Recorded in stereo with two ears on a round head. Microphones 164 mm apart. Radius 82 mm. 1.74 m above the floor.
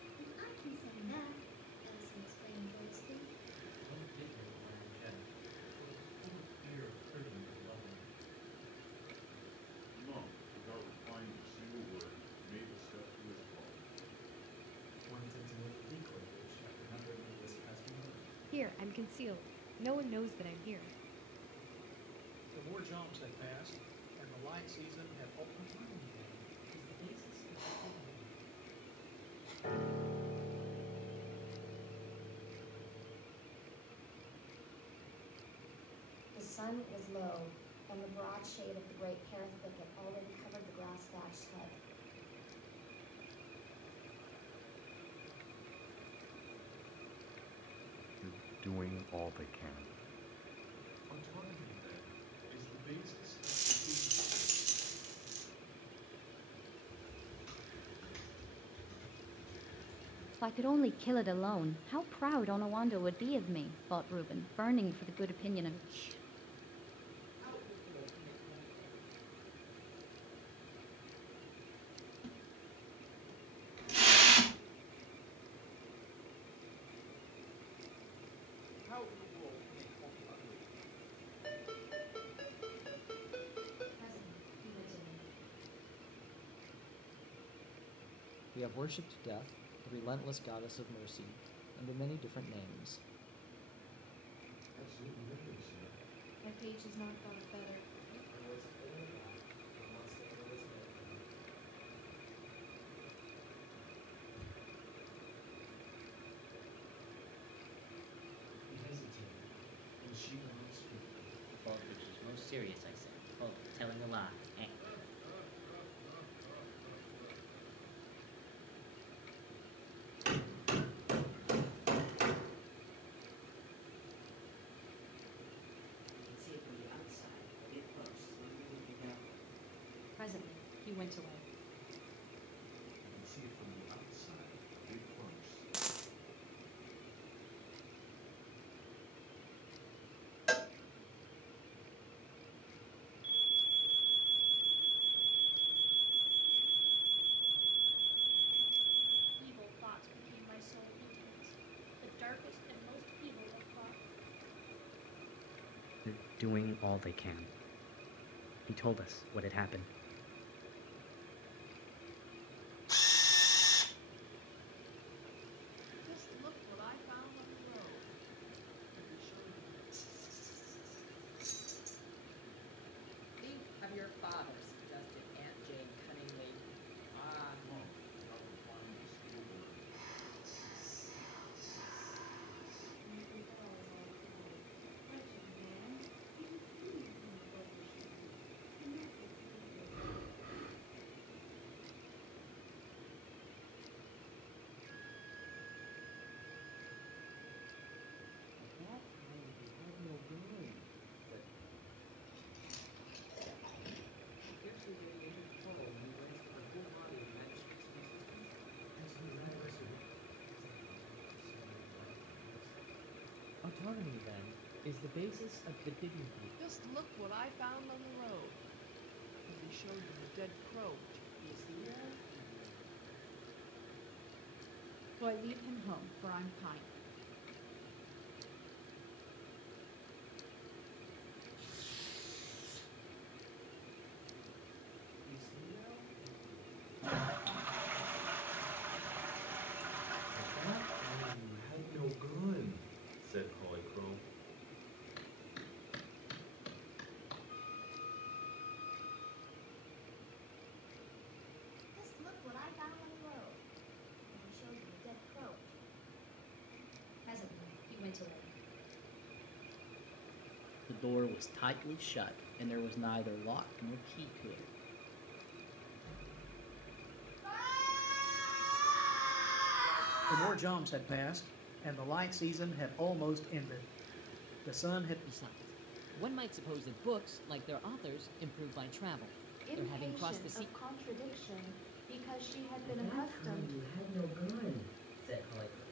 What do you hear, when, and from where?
0.2 s a woman speaking: 55° left (ahead or behind), 4 m
3.8 s a man speaking: 60° right (ahead or behind), 4.5 m
9.9 s a man speaking: 5° right (ahead or behind), 8 m
15.1 s a man speaking: 15° left (ahead or behind), 4.5 m
18.5 s a woman speaking: 40° right (ahead or behind), 0.6 m
22.6 s a man speaking: 25° right (ahead or behind), 2.5 m
25.6 s a man speaking: 25° right (ahead or behind), 10 m
27.6 s breathing: 35° left (ahead or behind), 5 m
29.6 s a piano: 45° left (ahead or behind), 5 m
36.4 s a woman speaking: 20° left (ahead or behind), 4 m
48.2 s a man speaking: 10° left (ahead or behind), 0.6 m
51.1 s a man speaking: 30° right (ahead or behind), 6 m
53.4 s a rattle: 45° right (ahead or behind), 2.5 m
56.9 s typing on a keyboard: 5° right (ahead or behind), 9 m
60.4 s a woman speaking: 5° left (ahead or behind), 0.6 m
65.9 s whispering: 40° right (ahead or behind), 0.6 m
67.4 s a man speaking: 85° right, 4 m
72.2 s a splash: 35° right (ahead or behind), 3 m
78.9 s a man speaking: 10° left (ahead or behind), 3.5 m
81.4 s a ringtone: 5° left (ahead or behind), 4 m
84.0 s a woman speaking: 10° right (ahead or behind), 6 m
88.5 s a man speaking: 30° left (ahead or behind), 0.9 m
94.8 s a man speaking: 5° right (ahead or behind), 7.5 m
96.4 s a woman speaking: 30° left (ahead or behind), 3 m
98.3 s a man speaking: 20° left (ahead or behind), 5 m
104.4 s a thud: 70° left (ahead or behind), 3.5 m
108.7 s a man speaking: 30° right (ahead or behind), 8 m
111.5 s a man speaking: 65° right (ahead or behind), 1.8 m
114.8 s laughter: 70° right (ahead or behind), 4.5 m
120.2 s hammering: 45° right (ahead or behind), 3.5 m
126.2 s a man speaking: 35° right (ahead or behind), 8.5 m
130.2 s a woman speaking: 10° left (ahead or behind), 2 m
133.0 s a man speaking: 35° right (ahead or behind), 4.5 m
135.7 s a dropped coin: 5° right (ahead or behind), 1.0 m
140.5 s a cowbell: centre (ahead or behind), 1.1 m
143.2 s an alarm: 5° right (ahead or behind), 6 m
149.4 s a woman speaking: 45° right (ahead or behind), 1.9 m
156.1 s a man speaking: 60° left (ahead or behind), 0.6 m
162.9 s a drill: 20° left (ahead or behind), 1.1 m
166.1 s a woman speaking: 75° right (ahead or behind), 1.6 m
169.9 s keys jangling: 20° right (ahead or behind), 5 m
173.4 s a woman speaking: 60° left (ahead or behind), 2.5 m
177.6 s a man speaking: 20° left (ahead or behind), 5 m
179.9 s whispering: 30° right (ahead or behind), 3.5 m
183.0 s a woman speaking: 30° right (ahead or behind), 9.5 m
189.8 s breathing: 60° right (ahead or behind), 7 m
194.8 s a violin: 10° right (ahead or behind), 7.5 m
198.6 s a man speaking: 30° right (ahead or behind), 1.5 m
201.6 s chewing: 55° left (ahead or behind), 5 m
204.6 s a man speaking: 85° left, 2.5 m
209.0 s a man speaking: 65° right (ahead or behind), 5 m
213.6 s a man speaking: 40° right (ahead or behind), 0.9 m
216.6 s a woman speaking: 50° right (ahead or behind), 0.7 m
221.4 s a man speaking: 35° right (ahead or behind), 2.5 m
225.2 s a woman speaking: 35° right (ahead or behind), 1.0 m
231.6 s tearing paper: 30° right (ahead or behind), 8.5 m
235.2 s a man speaking: 25° right (ahead or behind), 6.5 m
237.0 s a toilet flushing: 10° right (ahead or behind), 0.6 m
240.3 s a man speaking: 90° right, 2.5 m
245.2 s a clap: 75° left (ahead or behind), 3 m
247.5 s a flute: 40° left (ahead or behind), 0.6 m
251.9 s a woman speaking: 15° right (ahead or behind), 5 m
257.3 s a woman speaking: 50° left (ahead or behind), 4.5 m
260.9 s a man speaking: 45° left (ahead or behind), 1.0 m
266.0 s an explosion: 25° right (ahead or behind), 6 m
267.4 s a shout: 10° right (ahead or behind), 6.5 m
270.3 s a man speaking: 15° left (ahead or behind), 1.2 m
275.3 s a man speaking: 30° right (ahead or behind), 0.5 m
279.7 s a woman speaking: 10° left (ahead or behind), 2.5 m
282.8 s a man speaking: 5° left (ahead or behind), 10 m